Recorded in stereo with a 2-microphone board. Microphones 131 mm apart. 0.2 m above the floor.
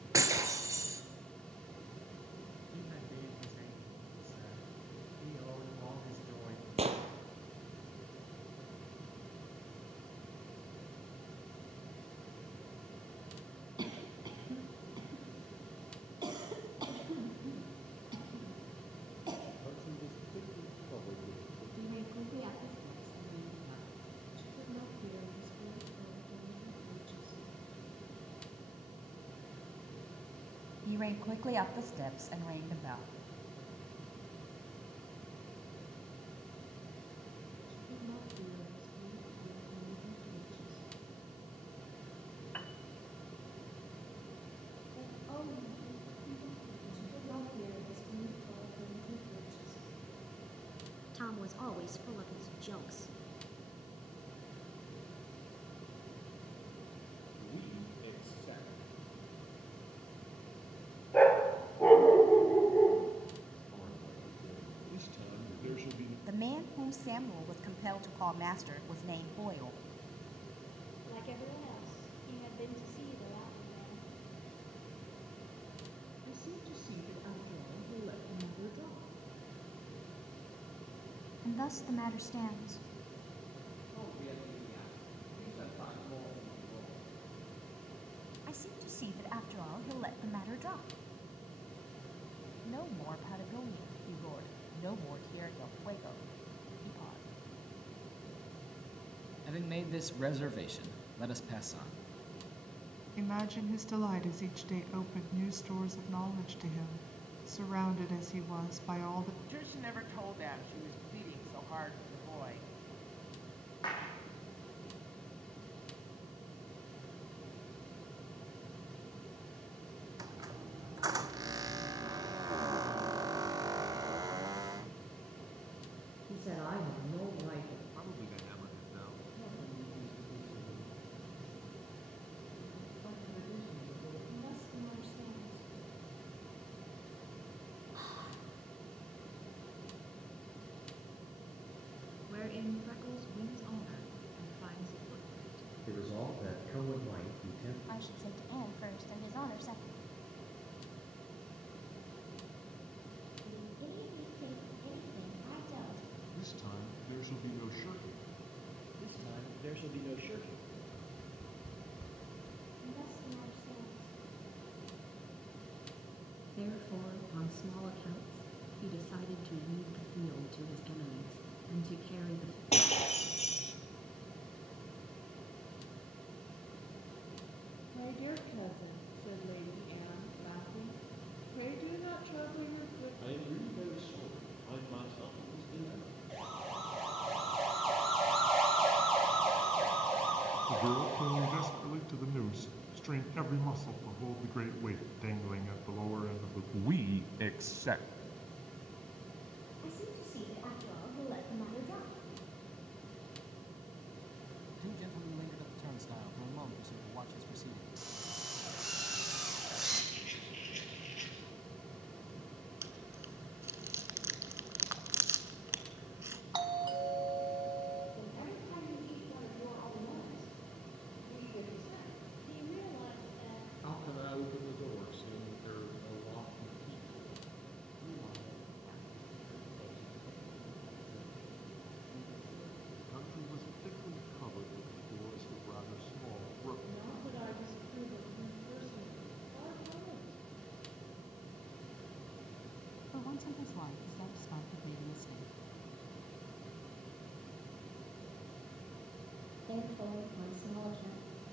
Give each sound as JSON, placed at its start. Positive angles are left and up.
{"t": 0.1, "sound": "breaking glass", "side_deg": -25, "distance_m": 1.7}
{"t": 2.7, "sound": "a man speaking", "side_deg": -20, "distance_m": 3.0}
{"t": 6.8, "sound": "an explosion", "side_deg": -55, "distance_m": 1.7}
{"t": 13.8, "sound": "a cough", "side_deg": -35, "distance_m": 1.9}
{"t": 19.5, "sound": "a man speaking", "side_deg": 25, "distance_m": 4.5}
{"t": 21.8, "sound": "a woman speaking", "side_deg": -45, "distance_m": 2.0}
{"t": 24.4, "sound": "a woman speaking", "side_deg": -45, "distance_m": 3.5}
{"t": 30.9, "sound": "a woman speaking", "side_deg": -20, "distance_m": 1.6}
{"t": 37.7, "sound": "a woman speaking", "side_deg": -40, "distance_m": 2.5}
{"t": 42.5, "sound": "a piano", "side_deg": 15, "distance_m": 1.5}
{"t": 45.0, "sound": "a woman speaking", "side_deg": 25, "distance_m": 7.5}
{"t": 46.9, "sound": "a woman speaking", "side_deg": -5, "distance_m": 9.5}
{"t": 51.1, "sound": "a woman speaking", "side_deg": 0, "distance_m": 2.5}
{"t": 57.4, "sound": "a man speaking", "side_deg": 45, "distance_m": 4.0}
{"t": 61.1, "sound": "a dog barking", "side_deg": 10, "distance_m": 1.8}
{"t": 63.5, "sound": "a man speaking", "side_deg": 10, "distance_m": 8.0}
{"t": 64.9, "sound": "a man speaking", "side_deg": -70, "distance_m": 3.5}
{"t": 66.3, "sound": "a woman speaking", "side_deg": -25, "distance_m": 1.1}
{"t": 71.1, "sound": "a woman speaking", "side_deg": 70, "distance_m": 4.5}
{"t": 76.2, "sound": "a woman speaking", "side_deg": -35, "distance_m": 3.0}
{"t": 81.4, "sound": "a woman speaking", "side_deg": 25, "distance_m": 1.4}
{"t": 83.9, "sound": "a man speaking", "side_deg": 15, "distance_m": 9.0}
{"t": 88.5, "sound": "a woman speaking", "side_deg": -20, "distance_m": 1.5}
{"t": 92.6, "sound": "a woman speaking", "side_deg": 30, "distance_m": 1.1}
{"t": 99.5, "sound": "a man speaking", "side_deg": 0, "distance_m": 1.3}
{"t": 103.2, "sound": "a woman speaking", "side_deg": -5, "distance_m": 1.4}
{"t": 109.4, "sound": "a woman speaking", "side_deg": -15, "distance_m": 1.6}
{"t": 113.8, "sound": "a clap", "side_deg": 35, "distance_m": 7.5}
{"t": 120.2, "sound": "a squeak", "side_deg": -30, "distance_m": 0.7}
{"t": 126.3, "sound": "a man speaking", "side_deg": -10, "distance_m": 3.0}
{"t": 128.0, "sound": "a man speaking", "side_deg": -15, "distance_m": 2.5}
{"t": 129.4, "sound": "a man speaking", "side_deg": 30, "distance_m": 7.5}
{"t": 134.3, "sound": "a woman speaking", "side_deg": -50, "distance_m": 5.5}
{"t": 137.9, "sound": "whispering", "side_deg": -25, "distance_m": 6.0}
{"t": 142.3, "sound": "a woman speaking", "side_deg": -10, "distance_m": 2.5}
{"t": 145.9, "sound": "a man speaking", "side_deg": 5, "distance_m": 4.0}
{"t": 147.9, "sound": "a woman speaking", "side_deg": 30, "distance_m": 1.4}
{"t": 153.4, "sound": "a woman speaking", "side_deg": -25, "distance_m": 6.0}
{"t": 156.3, "sound": "a man speaking", "side_deg": 30, "distance_m": 1.9}
{"t": 159.0, "sound": "a man speaking", "side_deg": -15, "distance_m": 4.0}
{"t": 160.9, "sound": "a whoosh", "side_deg": 30, "distance_m": 4.0}
{"t": 162.8, "sound": "a woman speaking", "side_deg": -10, "distance_m": 6.0}
{"t": 166.6, "sound": "a woman speaking", "side_deg": 10, "distance_m": 2.5}
{"t": 172.7, "sound": "breaking glass", "side_deg": 60, "distance_m": 2.0}
{"t": 177.9, "sound": "a woman speaking", "side_deg": 45, "distance_m": 3.5}
{"t": 183.2, "sound": "a man speaking", "side_deg": 5, "distance_m": 5.0}
{"t": 186.3, "sound": "a siren", "side_deg": -5, "distance_m": 8.0}
{"t": 190.7, "sound": "a man speaking", "side_deg": 0, "distance_m": 2.0}
{"t": 196.7, "sound": "a man speaking", "side_deg": -20, "distance_m": 1.0}
{"t": 199.8, "sound": "a woman speaking", "side_deg": 20, "distance_m": 6.0}
{"t": 204.8, "sound": "a man speaking", "side_deg": -30, "distance_m": 1.1}
{"t": 208.0, "sound": "a drill", "side_deg": -5, "distance_m": 5.5}
{"t": 210.1, "sound": "a rattle", "side_deg": 70, "distance_m": 5.0}
{"t": 212.8, "sound": "chewing", "side_deg": -20, "distance_m": 1.1}
{"t": 216.5, "sound": "a doorbell", "side_deg": -35, "distance_m": 1.8}
{"t": 218.2, "sound": "a woman speaking", "side_deg": 80, "distance_m": 9.0}
{"t": 222.5, "sound": "a woman speaking", "side_deg": 80, "distance_m": 5.0}
{"t": 223.8, "sound": "a man speaking", "side_deg": 40, "distance_m": 3.5}
{"t": 228.0, "sound": "a man speaking", "side_deg": -10, "distance_m": 6.0}
{"t": 233.0, "sound": "a man speaking", "side_deg": 10, "distance_m": 2.5}
{"t": 236.9, "sound": "a woman speaking", "side_deg": -35, "distance_m": 6.0}
{"t": 243.1, "sound": "a woman speaking", "side_deg": 40, "distance_m": 1.3}
{"t": 249.7, "sound": "a woman speaking", "side_deg": -35, "distance_m": 6.0}